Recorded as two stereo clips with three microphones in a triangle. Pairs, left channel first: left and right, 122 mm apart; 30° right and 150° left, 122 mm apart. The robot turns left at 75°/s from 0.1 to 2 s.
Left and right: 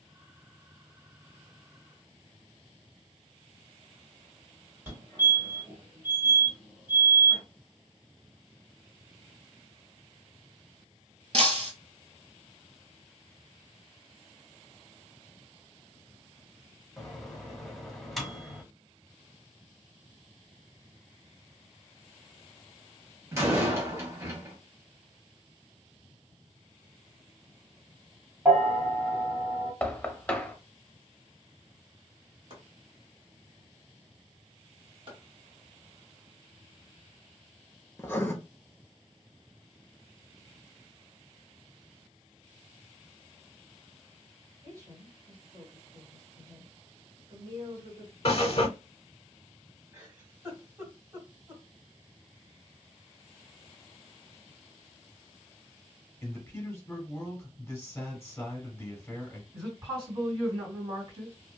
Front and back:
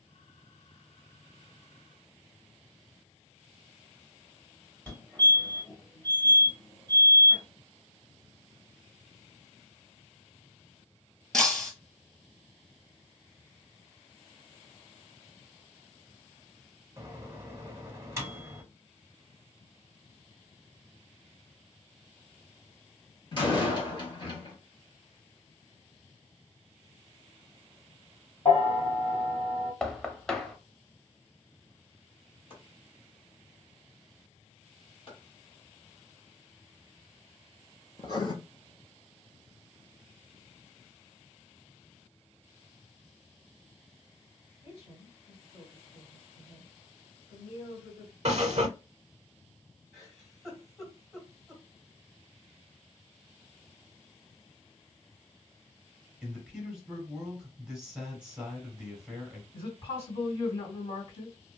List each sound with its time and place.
4.9 s a fire alarm: 75° right, 1.8 m
11.3 s breaking glass: 115° right, 0.9 m
17.0 s a microwave: 175° left, 0.9 m
23.3 s a door slam: 35° right, 1.1 m
28.4 s a bell: 15° right, 1.4 m
29.8 s knocking: 45° left, 0.6 m
32.5 s chopping: 60° right, 1.7 m
38.0 s writing: 20° left, 0.6 m
44.6 s a woman speaking: 40° right, 2 m
48.2 s breathing: 125° left, 0.5 m
49.9 s a giggle: 120° right, 1.3 m
56.2 s a man speaking: 75° left, 1.1 m
59.5 s a woman speaking: 45° right, 2 m